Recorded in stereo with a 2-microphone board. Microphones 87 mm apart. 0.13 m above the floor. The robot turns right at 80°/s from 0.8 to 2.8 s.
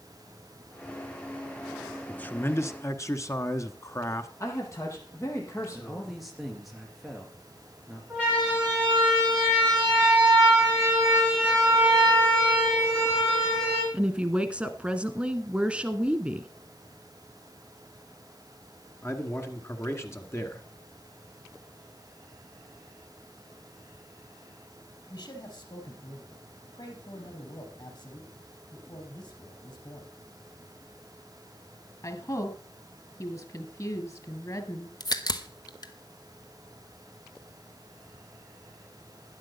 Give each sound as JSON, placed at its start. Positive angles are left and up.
{"t": 2.1, "sound": "a man speaking", "azimuth_deg": 20, "distance_m": 1.2}
{"t": 4.4, "sound": "a man speaking", "side_deg": 35, "distance_m": 5.0}
{"t": 5.7, "sound": "a man speaking", "side_deg": -5, "distance_m": 2.5}
{"t": 8.1, "sound": "a siren", "side_deg": -15, "distance_m": 9.5}
{"t": 13.9, "sound": "a woman speaking", "side_deg": -10, "distance_m": 1.2}
{"t": 19.0, "sound": "a man speaking", "side_deg": 30, "distance_m": 1.9}
{"t": 25.1, "sound": "a man speaking", "side_deg": 65, "distance_m": 4.5}
{"t": 32.0, "sound": "a woman speaking", "side_deg": 45, "distance_m": 2.0}
{"t": 35.0, "sound": "a crack", "side_deg": 50, "distance_m": 1.0}